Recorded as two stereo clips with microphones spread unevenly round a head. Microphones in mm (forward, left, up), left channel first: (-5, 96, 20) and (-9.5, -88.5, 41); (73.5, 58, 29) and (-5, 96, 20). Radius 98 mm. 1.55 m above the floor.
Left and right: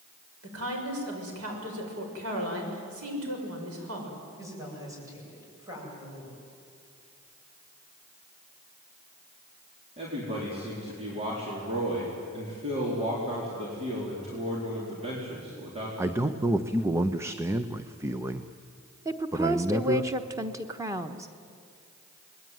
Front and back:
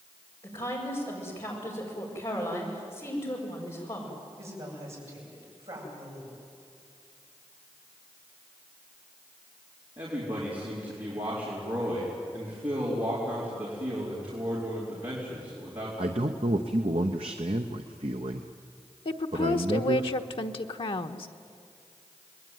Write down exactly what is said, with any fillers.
The kindness of his captors at Fort Caroline seemed to have won his heart. Isabel hesitated, frowning a little. Everybody seems to be watching Roy and Phil walk out to the field and toward one of the benches without... I don't know if you will understand my feeling. They proposed a wager of twenty crowns.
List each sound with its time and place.
0.4 s a woman speaking: 85° right, 6.5 m
4.4 s a woman speaking: 165° right, 8.5 m
10.0 s a man speaking: 150° right, 4.5 m
16.0 s a man speaking: 170° right, 0.7 m
19.1 s a woman speaking: 20° right, 1.2 m